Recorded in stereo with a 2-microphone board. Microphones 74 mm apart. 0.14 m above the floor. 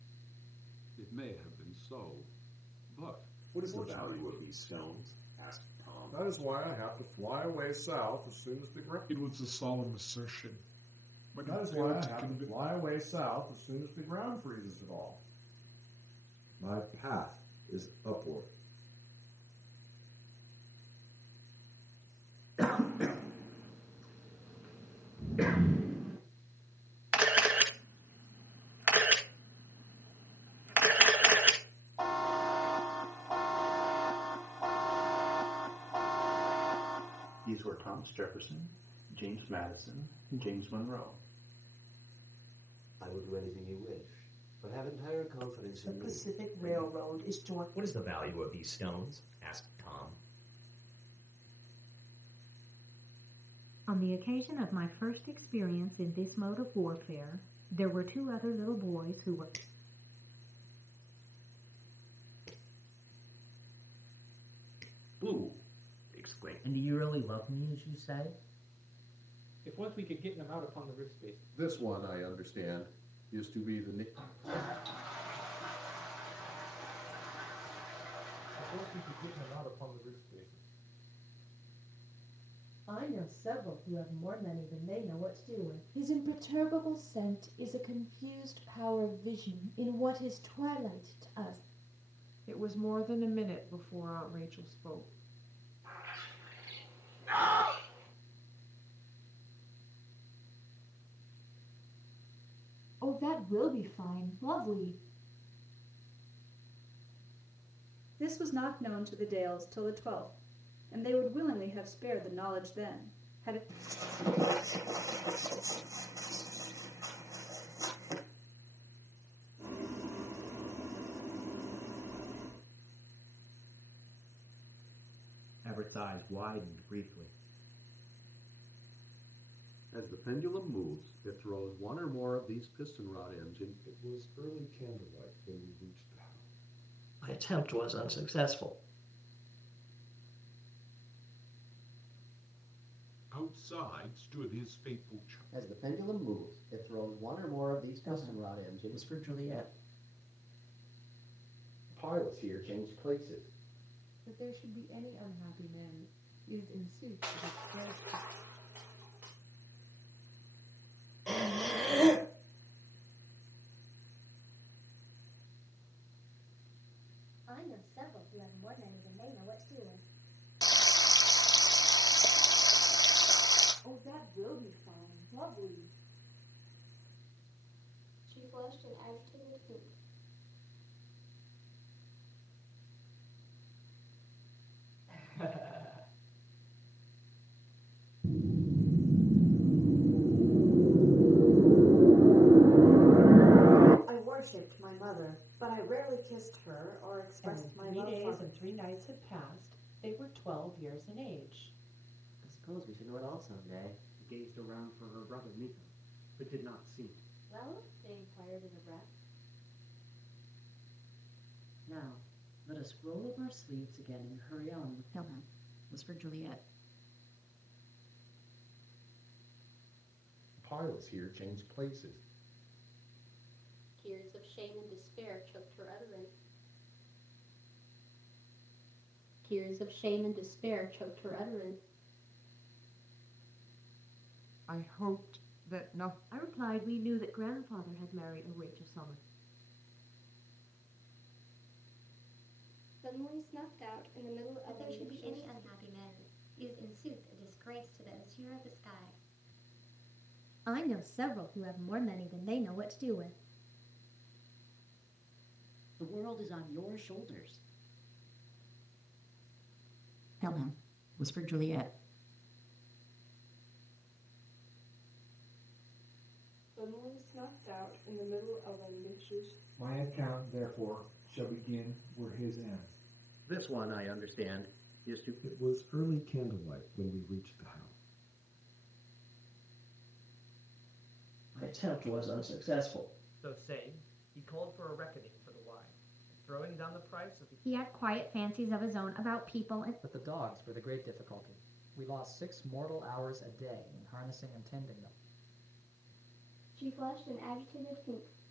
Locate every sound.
1.0 s a man speaking: 5° left (ahead or behind), 1.5 m
3.5 s a man speaking: 65° right (ahead or behind), 3.5 m
6.1 s a man speaking: 45° right (ahead or behind), 2.5 m
9.1 s a man speaking: 5° right (ahead or behind), 1.7 m
11.5 s a man speaking: 50° right (ahead or behind), 3 m
16.6 s a man speaking: 40° right (ahead or behind), 3 m
22.6 s a cough: 10° right (ahead or behind), 1.3 m
27.1 s a camera shutter: 20° right (ahead or behind), 1.5 m
32.0 s a buzzer: centre (ahead or behind), 1.3 m
37.5 s a man speaking: 25° right (ahead or behind), 4 m
43.0 s a man speaking: 5° right (ahead or behind), 5 m
45.9 s a woman speaking: centre (ahead or behind), 6 m
47.8 s a man speaking: 10° left (ahead or behind), 2.5 m
53.9 s a woman speaking: 20° right (ahead or behind), 1.3 m
59.5 s a finger snap: 15° left (ahead or behind), 2 m
65.2 s a man speaking: 15° right (ahead or behind), 2 m
66.6 s a man speaking: 40° left (ahead or behind), 1.4 m
69.7 s a man speaking: 20° right (ahead or behind), 3.5 m
71.5 s a man speaking: 50° right (ahead or behind), 2 m
74.1 s a toilet flushing: 5° right (ahead or behind), 5.5 m
78.6 s a man speaking: 50° right (ahead or behind), 4.5 m
82.9 s a woman speaking: 15° left (ahead or behind), 6 m
86.0 s a woman speaking: 65° right (ahead or behind), 2.5 m
92.5 s a woman speaking: 10° right (ahead or behind), 1.4 m
95.8 s a bird: 50° right (ahead or behind), 3.5 m
97.3 s a scream: 30° right (ahead or behind), 1.8 m
103.0 s a woman speaking: 30° left (ahead or behind), 1.7 m
108.2 s a woman speaking: 45° right (ahead or behind), 2 m
113.7 s a squeak: 50° right (ahead or behind), 2.5 m
119.6 s boiling: 30° right (ahead or behind), 5.5 m
125.6 s a man speaking: 25° right (ahead or behind), 1.4 m
129.9 s a man speaking: 20° left (ahead or behind), 1.1 m
133.8 s a man speaking: 5° left (ahead or behind), 2.5 m
137.2 s a man speaking: 20° left (ahead or behind), 1.5 m
143.3 s a man speaking: 15° left (ahead or behind), 1.9 m
145.5 s a man speaking: 65° right (ahead or behind), 2.5 m
148.0 s a woman speaking: 15° right (ahead or behind), 4.5 m
151.9 s a man speaking: 25° right (ahead or behind), 4.5 m
154.3 s a woman speaking: 65° right (ahead or behind), 2.5 m
157.2 s crushing: 25° right (ahead or behind), 2.5 m
161.3 s breathing: 5° left (ahead or behind), 3 m
167.5 s a woman speaking: 10° right (ahead or behind), 5 m
170.6 s frying: 70° left (ahead or behind), 0.6 m
173.8 s a woman speaking: 10° right (ahead or behind), 5.5 m
178.3 s a woman speaking: 65° right (ahead or behind), 4 m
185.1 s laughter: 15° left (ahead or behind), 1.7 m
188.2 s a whoosh: 50° right (ahead or behind), 0.5 m
194.1 s a woman speaking: 40° right (ahead or behind), 4.5 m
197.4 s a woman speaking: 5° left (ahead or behind), 4.5 m
202.4 s a man speaking: 55° right (ahead or behind), 2.5 m
204.2 s a man speaking: 40° right (ahead or behind), 2 m
207.5 s a woman speaking: 15° right (ahead or behind), 5.5 m
211.9 s a woman speaking: 10° right (ahead or behind), 2 m
215.1 s a woman speaking: centre (ahead or behind), 1.3 m
220.6 s a man speaking: 50° right (ahead or behind), 3 m
224.0 s a woman speaking: centre (ahead or behind), 4 m
229.4 s a woman speaking: 30° right (ahead or behind), 4 m
234.7 s a woman speaking: 15° right (ahead or behind), 1.0 m
236.3 s a woman speaking: 20° right (ahead or behind), 1.5 m
243.0 s a woman speaking: 5° left (ahead or behind), 2.5 m
244.7 s a woman speaking: 5° right (ahead or behind), 2 m
250.7 s a woman speaking: 10° right (ahead or behind), 1.5 m
256.0 s a man speaking: 5° left (ahead or behind), 1.7 m
260.4 s a woman speaking: 5° right (ahead or behind), 1.1 m
266.8 s a woman speaking: 5° right (ahead or behind), 5.5 m
269.8 s a man speaking: 15° right (ahead or behind), 4 m
273.5 s a man speaking: 20° right (ahead or behind), 1.4 m
275.4 s a man speaking: 30° left (ahead or behind), 1.7 m
281.6 s a man speaking: 5° right (ahead or behind), 2.5 m
283.4 s a man speaking: 30° left (ahead or behind), 1.4 m
287.6 s a woman speaking: 20° right (ahead or behind), 1.3 m
290.0 s a man speaking: 50° right (ahead or behind), 1.5 m
296.7 s a woman speaking: 10° right (ahead or behind), 6 m